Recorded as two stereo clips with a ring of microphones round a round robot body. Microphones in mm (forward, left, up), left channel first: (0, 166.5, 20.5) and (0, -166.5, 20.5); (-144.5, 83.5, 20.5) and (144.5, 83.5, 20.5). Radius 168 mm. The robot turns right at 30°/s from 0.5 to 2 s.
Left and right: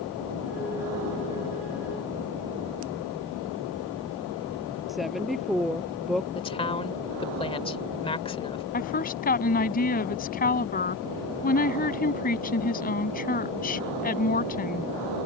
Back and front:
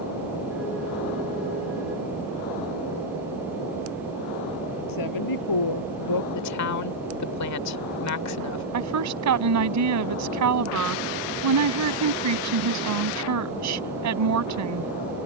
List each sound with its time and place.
4.9 s a woman speaking: straight behind
6.3 s a woman speaking: 165° left
8.7 s a woman speaking: 25° left